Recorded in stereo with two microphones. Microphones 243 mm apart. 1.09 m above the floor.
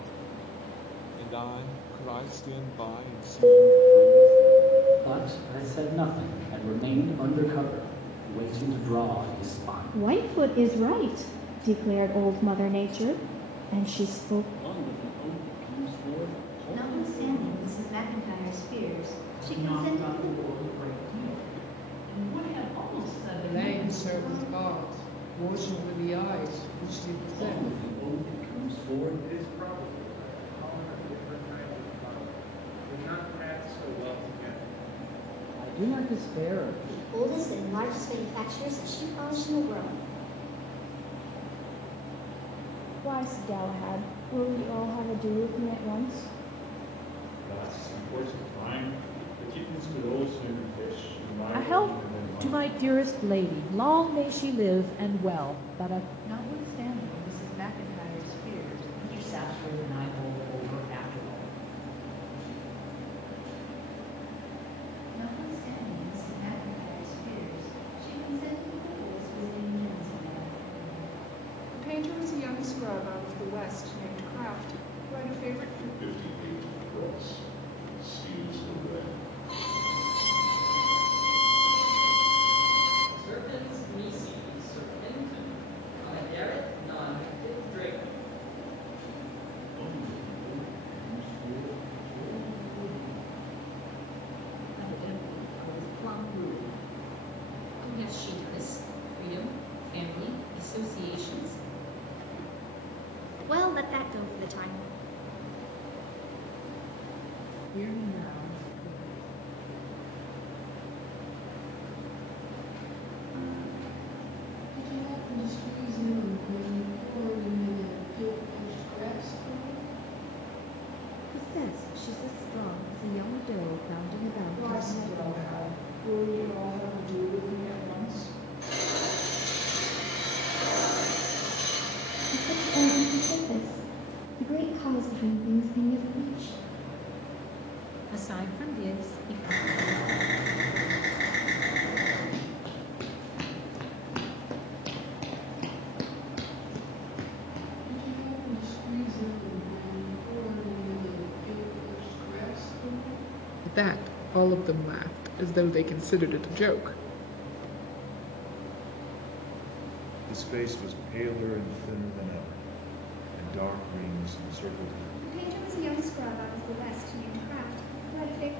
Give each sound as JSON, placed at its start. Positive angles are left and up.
{"t": 1.2, "sound": "a man speaking", "side_deg": 25, "distance_m": 0.5}
{"t": 3.4, "sound": "an alarm", "side_deg": -20, "distance_m": 0.9}
{"t": 5.0, "sound": "a man speaking", "side_deg": -20, "distance_m": 2.0}
{"t": 9.9, "sound": "a woman speaking", "side_deg": -30, "distance_m": 0.5}
{"t": 14.5, "sound": "a man speaking", "side_deg": 30, "distance_m": 1.7}
{"t": 16.7, "sound": "a woman speaking", "side_deg": -85, "distance_m": 2.5}
{"t": 19.4, "sound": "a woman speaking", "side_deg": -75, "distance_m": 4.5}
{"t": 23.4, "sound": "a woman speaking", "side_deg": 45, "distance_m": 1.7}
{"t": 27.3, "sound": "a man speaking", "side_deg": -45, "distance_m": 3.5}
{"t": 29.2, "sound": "a man speaking", "side_deg": -60, "distance_m": 3.0}
{"t": 35.6, "sound": "a man speaking", "side_deg": -20, "distance_m": 1.0}
{"t": 36.9, "sound": "a woman speaking", "side_deg": -15, "distance_m": 3.0}
{"t": 43.0, "sound": "a woman speaking", "side_deg": 20, "distance_m": 0.7}
{"t": 47.5, "sound": "a man speaking", "side_deg": 30, "distance_m": 3.0}
{"t": 51.5, "sound": "a woman speaking", "side_deg": -10, "distance_m": 0.6}
{"t": 56.2, "sound": "a woman speaking", "side_deg": -5, "distance_m": 1.5}
{"t": 59.0, "sound": "a man speaking", "side_deg": -10, "distance_m": 2.5}
{"t": 65.1, "sound": "a woman speaking", "side_deg": -40, "distance_m": 5.5}
{"t": 71.7, "sound": "a woman speaking", "side_deg": 0, "distance_m": 2.0}
{"t": 76.0, "sound": "a man speaking", "side_deg": 40, "distance_m": 4.0}
{"t": 79.5, "sound": "a violin", "side_deg": 25, "distance_m": 0.5}
{"t": 83.2, "sound": "a man speaking", "side_deg": 55, "distance_m": 4.5}
{"t": 89.7, "sound": "a man speaking", "side_deg": -70, "distance_m": 4.5}
{"t": 94.8, "sound": "a man speaking", "side_deg": 75, "distance_m": 1.6}
{"t": 97.8, "sound": "a woman speaking", "side_deg": -80, "distance_m": 2.5}
{"t": 103.5, "sound": "a woman speaking", "side_deg": -55, "distance_m": 0.9}
{"t": 107.7, "sound": "a woman speaking", "side_deg": 50, "distance_m": 1.0}
{"t": 113.3, "sound": "a guitar", "side_deg": -85, "distance_m": 1.4}
{"t": 114.7, "sound": "a woman speaking", "side_deg": -15, "distance_m": 7.0}
{"t": 121.3, "sound": "a woman speaking", "side_deg": 50, "distance_m": 0.6}
{"t": 124.6, "sound": "a woman speaking", "side_deg": -65, "distance_m": 4.0}
{"t": 128.6, "sound": "hammering", "side_deg": 45, "distance_m": 5.0}
{"t": 132.3, "sound": "a woman speaking", "side_deg": 30, "distance_m": 1.3}
{"t": 138.1, "sound": "a woman speaking", "side_deg": 0, "distance_m": 1.5}
{"t": 139.4, "sound": "typing on a keyboard", "side_deg": 45, "distance_m": 6.0}
{"t": 142.3, "sound": "running footsteps", "side_deg": 15, "distance_m": 3.0}
{"t": 147.9, "sound": "a woman speaking", "side_deg": 65, "distance_m": 6.0}
{"t": 153.7, "sound": "a woman speaking", "side_deg": 55, "distance_m": 0.5}
{"t": 160.3, "sound": "a man speaking", "side_deg": -45, "distance_m": 1.0}
{"t": 165.2, "sound": "a woman speaking", "side_deg": -40, "distance_m": 2.0}